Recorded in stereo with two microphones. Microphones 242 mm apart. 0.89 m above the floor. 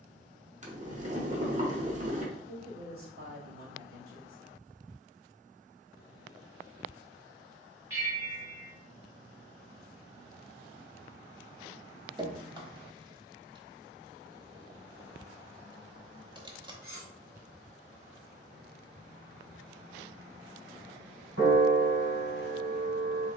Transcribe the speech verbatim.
think it was five and one half inches.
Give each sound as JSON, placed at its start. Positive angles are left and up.
{"t": 0.6, "sound": "boiling", "side_deg": -30, "distance_m": 1.5}
{"t": 2.4, "sound": "a woman speaking", "side_deg": -65, "distance_m": 3.0}
{"t": 7.9, "sound": "a bell", "side_deg": -65, "distance_m": 1.5}
{"t": 12.2, "sound": "dripping", "side_deg": -20, "distance_m": 1.1}
{"t": 16.8, "sound": "cutlery clinking", "side_deg": -65, "distance_m": 1.7}
{"t": 21.4, "sound": "a piano", "side_deg": -80, "distance_m": 2.5}